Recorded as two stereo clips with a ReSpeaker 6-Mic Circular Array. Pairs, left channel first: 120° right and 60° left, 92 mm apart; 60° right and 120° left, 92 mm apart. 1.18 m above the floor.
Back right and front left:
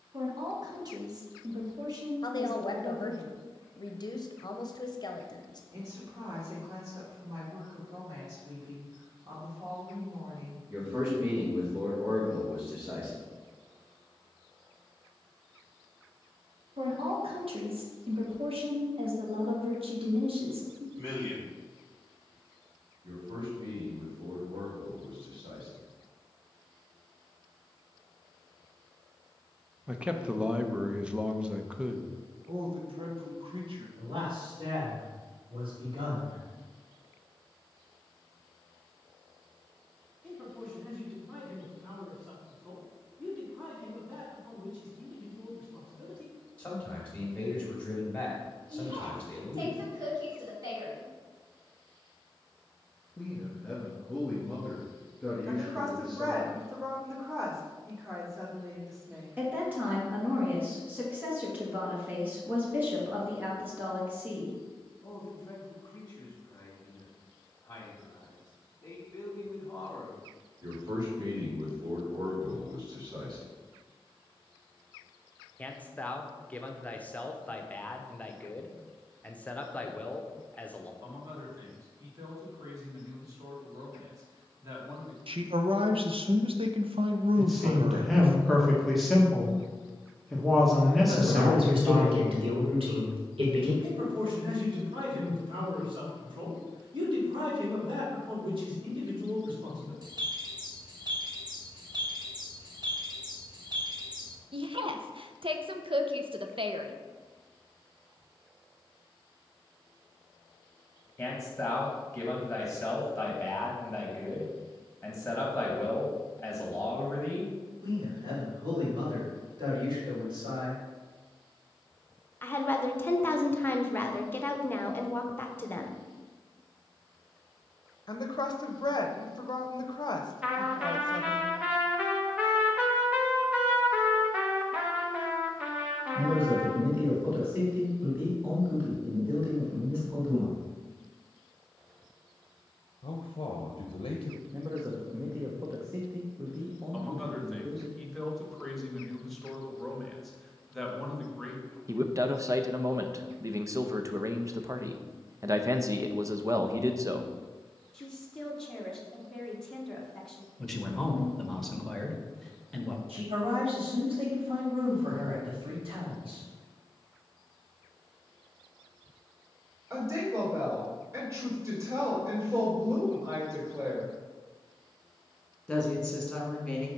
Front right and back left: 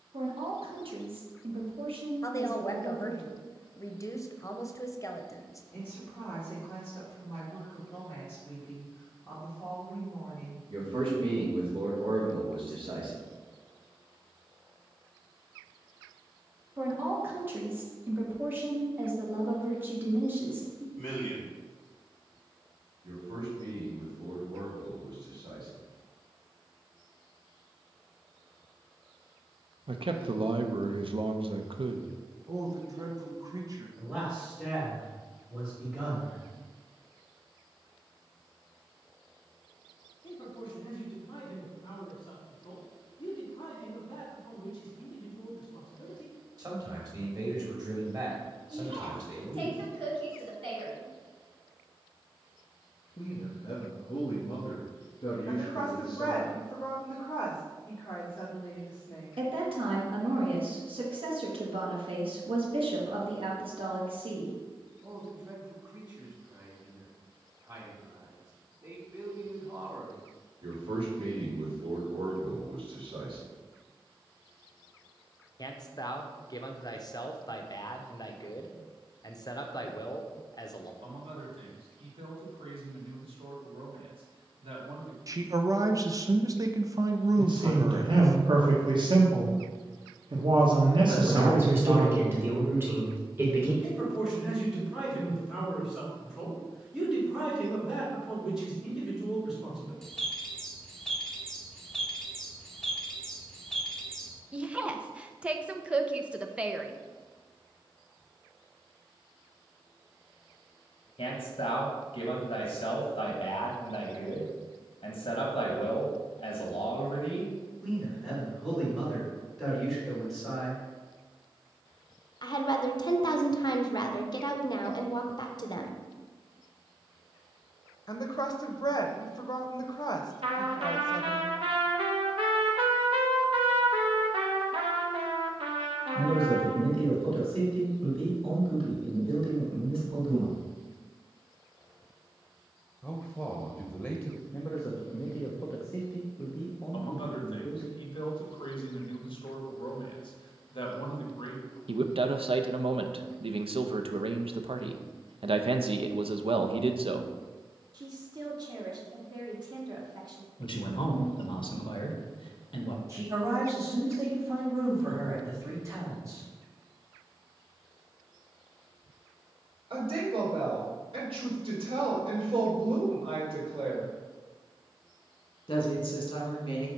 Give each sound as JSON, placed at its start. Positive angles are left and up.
{"t": 0.1, "sound": "a woman speaking", "azimuth_deg": 105, "distance_m": 1.4}
{"t": 2.2, "sound": "a woman speaking", "azimuth_deg": -100, "distance_m": 0.8}
{"t": 5.7, "sound": "a woman speaking", "azimuth_deg": 15, "distance_m": 3.0}
{"t": 10.7, "sound": "a man speaking", "azimuth_deg": 120, "distance_m": 2.0}
{"t": 16.8, "sound": "a woman speaking", "azimuth_deg": 55, "distance_m": 1.7}
{"t": 20.9, "sound": "a man speaking", "azimuth_deg": 10, "distance_m": 3.0}
{"t": 23.0, "sound": "a man speaking", "azimuth_deg": 90, "distance_m": 2.5}
{"t": 29.9, "sound": "a man speaking", "azimuth_deg": 140, "distance_m": 0.7}
{"t": 32.5, "sound": "a man speaking", "azimuth_deg": 75, "distance_m": 1.3}
{"t": 34.0, "sound": "a man speaking", "azimuth_deg": 30, "distance_m": 3.0}
{"t": 40.2, "sound": "a man speaking", "azimuth_deg": -20, "distance_m": 3.0}
{"t": 46.6, "sound": "a man speaking", "azimuth_deg": 165, "distance_m": 2.5}
{"t": 48.7, "sound": "a woman speaking", "azimuth_deg": 105, "distance_m": 3.5}
{"t": 53.2, "sound": "a man speaking", "azimuth_deg": -40, "distance_m": 2.0}
{"t": 55.5, "sound": "a woman speaking", "azimuth_deg": 5, "distance_m": 3.0}
{"t": 59.4, "sound": "a woman speaking", "azimuth_deg": 130, "distance_m": 1.5}
{"t": 65.0, "sound": "a man speaking", "azimuth_deg": 170, "distance_m": 2.0}
{"t": 70.6, "sound": "a man speaking", "azimuth_deg": 100, "distance_m": 3.0}
{"t": 75.6, "sound": "a man speaking", "azimuth_deg": -50, "distance_m": 0.8}
{"t": 81.0, "sound": "a man speaking", "azimuth_deg": 115, "distance_m": 2.5}
{"t": 85.3, "sound": "a man speaking", "azimuth_deg": 70, "distance_m": 0.8}
{"t": 87.4, "sound": "a man speaking", "azimuth_deg": 150, "distance_m": 1.3}
{"t": 91.1, "sound": "a man speaking", "azimuth_deg": 55, "distance_m": 3.0}
{"t": 93.8, "sound": "a man speaking", "azimuth_deg": 35, "distance_m": 3.0}
{"t": 100.0, "sound": "a bird", "azimuth_deg": 25, "distance_m": 1.2}
{"t": 104.5, "sound": "a woman speaking", "azimuth_deg": 45, "distance_m": 0.7}
{"t": 111.2, "sound": "a man speaking", "azimuth_deg": -40, "distance_m": 1.3}
{"t": 117.8, "sound": "a man speaking", "azimuth_deg": 30, "distance_m": 3.5}
{"t": 122.4, "sound": "a woman speaking", "azimuth_deg": -60, "distance_m": 0.8}
{"t": 128.1, "sound": "a woman speaking", "azimuth_deg": -90, "distance_m": 0.7}
{"t": 130.4, "sound": "a trumpet", "azimuth_deg": 135, "distance_m": 1.0}
{"t": 136.2, "sound": "a man speaking", "azimuth_deg": 125, "distance_m": 3.5}
{"t": 143.0, "sound": "a man speaking", "azimuth_deg": -140, "distance_m": 0.7}
{"t": 144.5, "sound": "a man speaking", "azimuth_deg": 0, "distance_m": 0.8}
{"t": 146.9, "sound": "a man speaking", "azimuth_deg": -30, "distance_m": 1.4}
{"t": 151.9, "sound": "a man speaking", "azimuth_deg": 115, "distance_m": 0.6}
{"t": 157.9, "sound": "a woman speaking", "azimuth_deg": 155, "distance_m": 1.2}
{"t": 160.6, "sound": "a man speaking", "azimuth_deg": -35, "distance_m": 1.2}
{"t": 163.1, "sound": "a man speaking", "azimuth_deg": 65, "distance_m": 2.5}
{"t": 169.9, "sound": "a woman speaking", "azimuth_deg": 115, "distance_m": 3.0}
{"t": 175.7, "sound": "a woman speaking", "azimuth_deg": -40, "distance_m": 1.9}